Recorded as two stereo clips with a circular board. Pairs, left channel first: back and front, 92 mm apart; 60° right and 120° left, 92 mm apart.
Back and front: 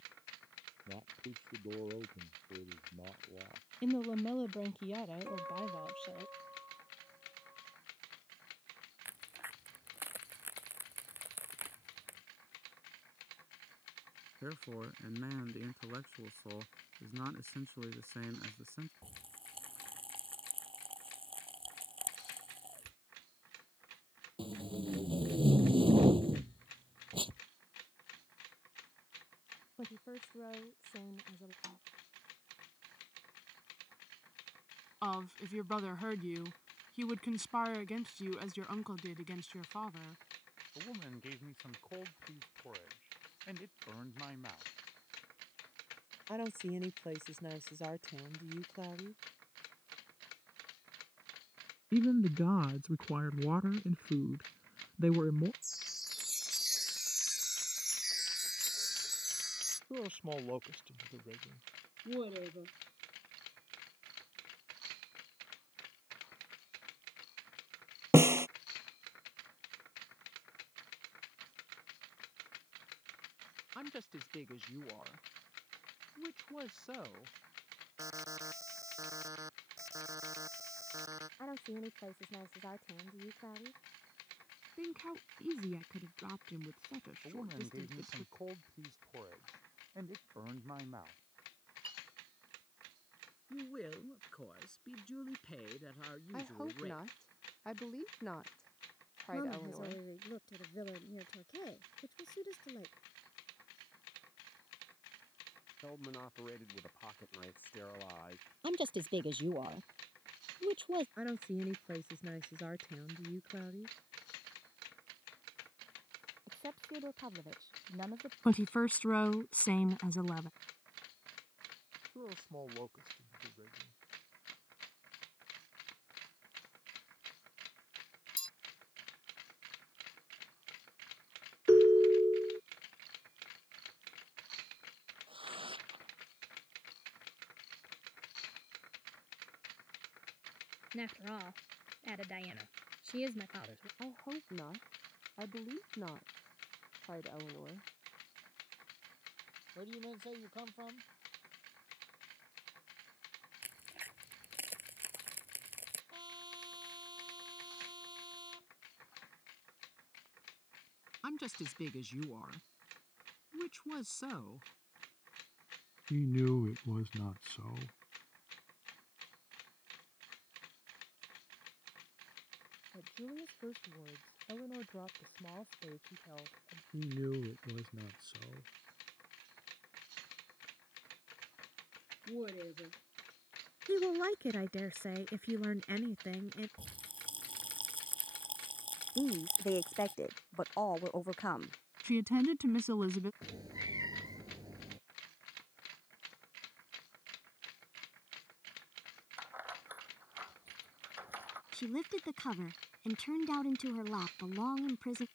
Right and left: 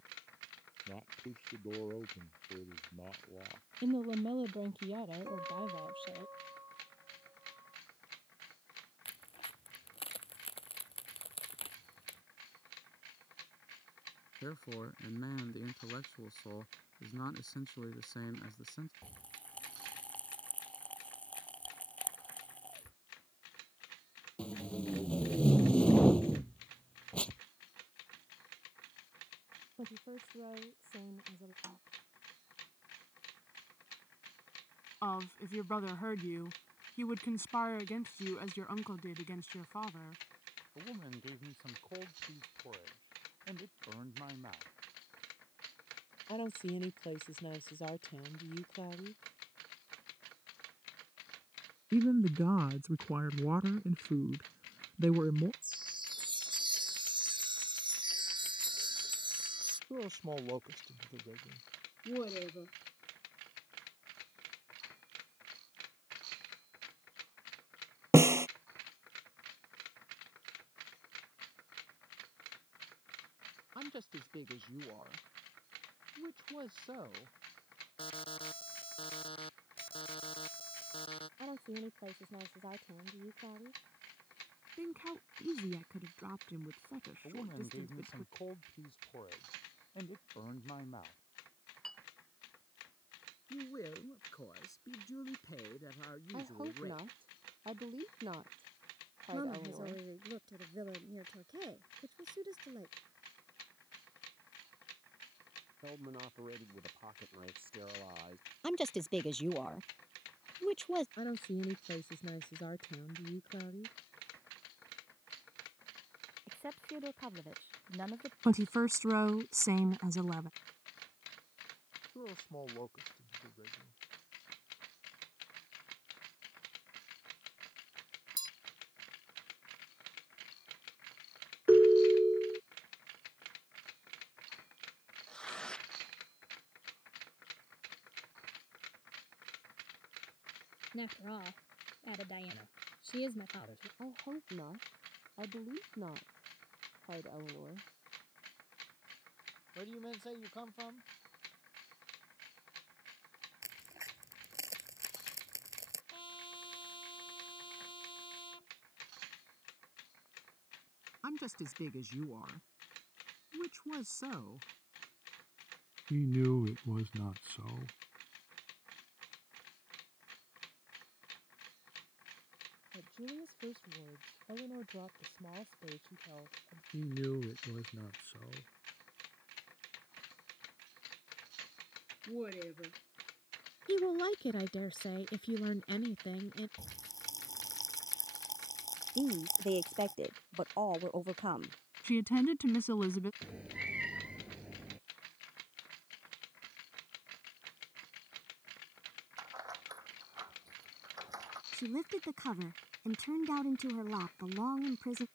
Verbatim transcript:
Not push the door open so it is not locked. In the lamellibranchiata or bivalve shark, therefore, in man, the intellectual soul is not essentially the same as the sensible. Twenty-first row, same as a top. Of, if your brother heard you, he would conspire against you as your uncle did against your father. A woman gave me some cold cheese porridge, and it burned my mouth. I don't see any place as nice as our town, do you, Cloudy? Even the gods required water and food. They were immortal. Throw a small locust into the rigging. Whatever. I'm just as big as you are. Which was so. I don't see any place as nice as our town, do you, Cloudy? Think how easy I could have dropped him with such a short distance. A woman gave me some cold cheese porridge, and it burned my mouth. You will, of course, be duly paid at our usual rate. I hope rate. not. I believe not. Mama has already looked at a villa near Torquay, which will suit us delightfully. Feldman operated with a pocket knife, sterilized. I'm just as big as you are. Which was... I don't see any place as nice as our town, do you, Cloudy? Except Fyodor Pavlovich. None of the... twenty-first row, same as eleven. Throw a small locust into the rigging. And after all, added Diana, she is my father's. I hope not. I believe not, cried Eleanor. Where do you men say you come from? I'm just as big as you are. Which was so. He knew it was not so. At Julia's first words, Eleanor dropped the small stake he held. And he knew it was not so. Whatever. He will like it, I dare say, if you learn anything. If These they expected, but all were overcome. She attended to Miss Elizabeth. She lifted the cover and turned out into her lap the long imprisoned...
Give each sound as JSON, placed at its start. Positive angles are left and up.
{"t": 0.9, "sound": "a man speaking", "azimuth_deg": 20}
{"t": 3.8, "sound": "a woman speaking", "azimuth_deg": 100}
{"t": 5.3, "sound": "a guitar", "azimuth_deg": 65}
{"t": 9.1, "sound": "a crack", "azimuth_deg": -65}
{"t": 14.4, "sound": "a man speaking", "azimuth_deg": -50}
{"t": 19.0, "sound": "a pop", "azimuth_deg": 15}
{"t": 24.4, "sound": "tape being pulled", "azimuth_deg": 15}
{"t": 29.8, "sound": "a woman speaking", "azimuth_deg": 120}
{"t": 31.6, "sound": "a snare drum", "azimuth_deg": 55}
{"t": 35.0, "sound": "a woman speaking", "azimuth_deg": -80}
{"t": 40.8, "sound": "a man speaking", "azimuth_deg": 85}
{"t": 46.3, "sound": "a woman speaking", "azimuth_deg": -60}
{"t": 51.9, "sound": "a woman speaking", "azimuth_deg": 70}
{"t": 55.6, "sound": "a chime", "azimuth_deg": 85}
{"t": 59.9, "sound": "a man speaking", "azimuth_deg": 75}
{"t": 62.0, "sound": "a woman speaking", "azimuth_deg": 0}
{"t": 68.1, "sound": "a snare drum", "azimuth_deg": 60}
{"t": 73.8, "sound": "a woman speaking", "azimuth_deg": 85}
{"t": 78.0, "sound": "an alarm", "azimuth_deg": -55}
{"t": 81.4, "sound": "a woman speaking", "azimuth_deg": 120}
{"t": 84.8, "sound": "a woman speaking", "azimuth_deg": 70}
{"t": 87.2, "sound": "a man speaking", "azimuth_deg": -50}
{"t": 91.8, "sound": "a clink", "azimuth_deg": 20}
{"t": 93.5, "sound": "a man speaking", "azimuth_deg": -100}
{"t": 96.3, "sound": "a woman speaking", "azimuth_deg": 95}
{"t": 99.3, "sound": "a woman speaking", "azimuth_deg": 150}
{"t": 105.8, "sound": "a man speaking", "azimuth_deg": 110}
{"t": 108.6, "sound": "a woman speaking", "azimuth_deg": 25}
{"t": 111.2, "sound": "a woman speaking", "azimuth_deg": -75}
{"t": 116.5, "sound": "a woman speaking", "azimuth_deg": 50}
{"t": 118.5, "sound": "a woman speaking", "azimuth_deg": 120}
{"t": 122.2, "sound": "a man speaking", "azimuth_deg": -30}
{"t": 128.4, "sound": "a bell", "azimuth_deg": 160}
{"t": 131.7, "sound": "a ringtone", "azimuth_deg": 55}
{"t": 135.3, "sound": "tearing paper", "azimuth_deg": 20}
{"t": 140.9, "sound": "a woman speaking", "azimuth_deg": -75}
{"t": 144.0, "sound": "a woman speaking", "azimuth_deg": 110}
{"t": 149.8, "sound": "a man speaking", "azimuth_deg": 25}
{"t": 153.6, "sound": "a crack", "azimuth_deg": 65}
{"t": 156.1, "sound": "a trumpet", "azimuth_deg": -35}
{"t": 161.2, "sound": "a woman speaking", "azimuth_deg": 95}
{"t": 166.1, "sound": "a man speaking", "azimuth_deg": 140}
{"t": 172.9, "sound": "a woman speaking", "azimuth_deg": 110}
{"t": 176.9, "sound": "a man speaking", "azimuth_deg": 0}
{"t": 182.3, "sound": "a woman speaking", "azimuth_deg": 40}
{"t": 183.9, "sound": "a woman speaking", "azimuth_deg": -60}
{"t": 186.8, "sound": "a pop", "azimuth_deg": -10}
{"t": 189.2, "sound": "a woman speaking", "azimuth_deg": 115}
{"t": 192.0, "sound": "a woman speaking", "azimuth_deg": -25}
{"t": 193.4, "sound": "a cat meowing", "azimuth_deg": 40}
{"t": 199.4, "sound": "keys jangling", "azimuth_deg": 70}
{"t": 201.7, "sound": "a woman speaking", "azimuth_deg": 105}